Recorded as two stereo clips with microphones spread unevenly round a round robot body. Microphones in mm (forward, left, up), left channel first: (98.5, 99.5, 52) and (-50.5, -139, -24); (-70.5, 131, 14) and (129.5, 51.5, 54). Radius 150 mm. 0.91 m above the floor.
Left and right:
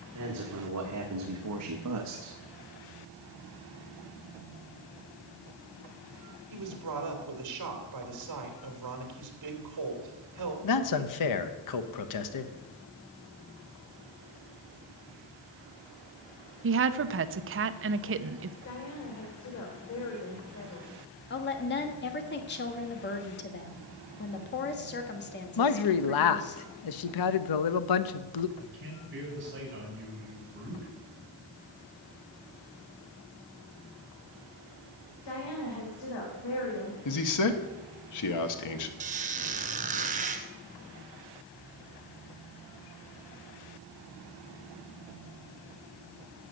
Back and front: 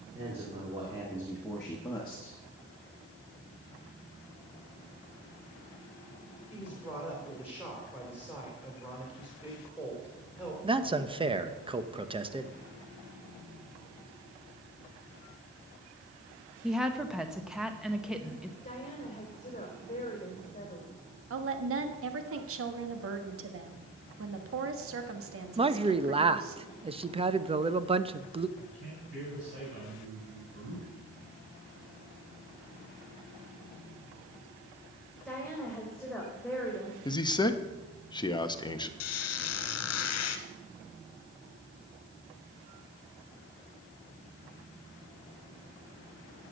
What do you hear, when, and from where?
0.1 s a man speaking: 90° right, 2.5 m; by 2.4 s 150° right, 1.0 m
6.5 s a man speaking: 110° right, 3 m
10.6 s a man speaking: 50° left, 1.1 m
16.6 s a woman speaking: 115° right, 0.7 m
18.6 s a woman speaking: 100° left, 3 m
21.3 s a woman speaking: straight ahead, 1.5 m
25.6 s a man speaking: 50° left, 0.9 m
28.6 s a man speaking: 70° right, 6 m
35.2 s a woman speaking: 70° left, 3.5 m
37.0 s a man speaking: 90° left, 1.0 m
39.0 s a squeak: 165° left, 1.4 m